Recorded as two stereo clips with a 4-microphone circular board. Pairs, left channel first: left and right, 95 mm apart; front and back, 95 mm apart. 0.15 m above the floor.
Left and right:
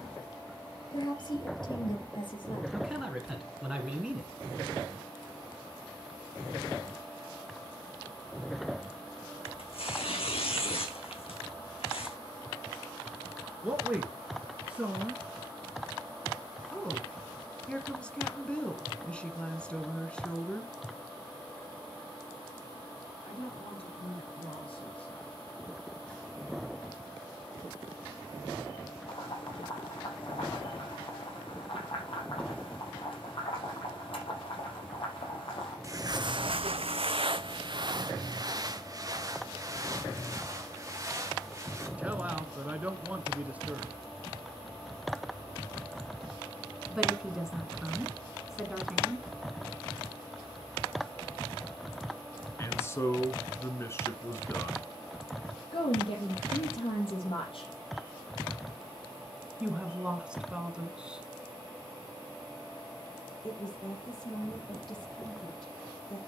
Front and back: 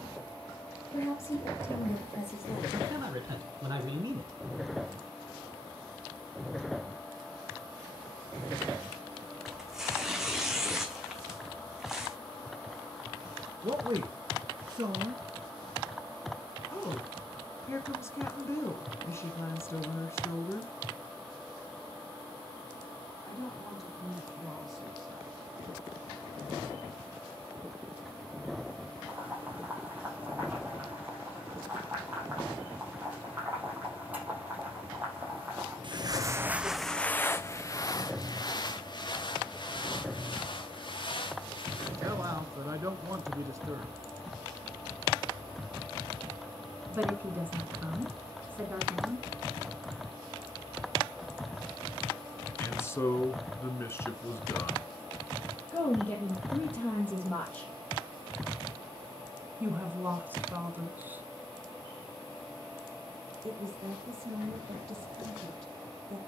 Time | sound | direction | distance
0.9 | a woman speaking | 55° left | 3 m
2.7 | a man speaking | straight behind | 1.7 m
9.4 | tearing paper | 95° left | 1.6 m
13.6 | a man speaking | 165° right | 1.8 m
16.7 | a woman speaking | 20° left | 1.5 m
23.2 | a woman speaking | 85° left | 5.5 m
29.1 | boiling | 105° left | 4 m
35.8 | footsteps | 145° right | 0.6 m
42.0 | a man speaking | 155° right | 1.2 m
46.9 | a woman speaking | 165° right | 1.5 m
52.6 | a man speaking | 45° left | 1.7 m
55.7 | a woman speaking | 75° left | 5.5 m
59.6 | a woman speaking | 150° right | 1.5 m
63.4 | a woman speaking | 125° left | 3 m